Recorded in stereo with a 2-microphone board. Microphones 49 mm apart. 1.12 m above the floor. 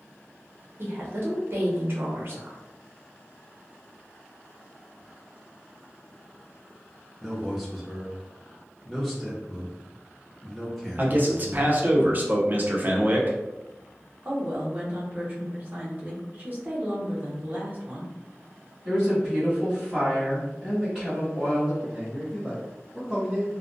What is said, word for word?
He had little baby drawers on. No voice was heard. No step moved. No candle. I guess it's Passover, spoke Mister Fenwick. Oh, well, went on Bertram resignedly. She stayed longer than the last one. There was a beautiful fire, and the kettle boiled. And here you like. We're home,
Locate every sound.
0.8 s a woman speaking: 50° right (ahead or behind), 0.8 m
7.2 s a man speaking: centre (ahead or behind), 0.9 m
11.0 s a man speaking: 35° right (ahead or behind), 0.6 m
14.2 s a woman speaking: 40° right (ahead or behind), 0.8 m
18.9 s a woman speaking: 15° right (ahead or behind), 1.3 m
21.8 s a man speaking: 10° right (ahead or behind), 0.6 m